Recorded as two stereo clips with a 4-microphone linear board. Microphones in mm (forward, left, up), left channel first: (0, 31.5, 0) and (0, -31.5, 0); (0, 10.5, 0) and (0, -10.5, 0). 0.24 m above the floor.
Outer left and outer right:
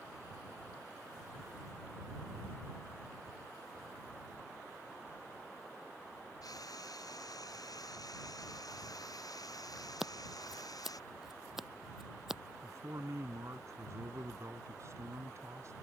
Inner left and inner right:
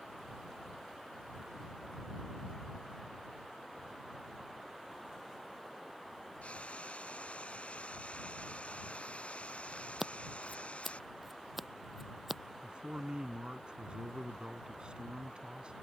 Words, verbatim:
Before me, Mark was over the Baltic storm tossed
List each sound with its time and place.
6.4 s frying: 75° left (ahead or behind)
10.0 s scissors: 5° right (ahead or behind)
12.6 s a man speaking: 50° right (ahead or behind)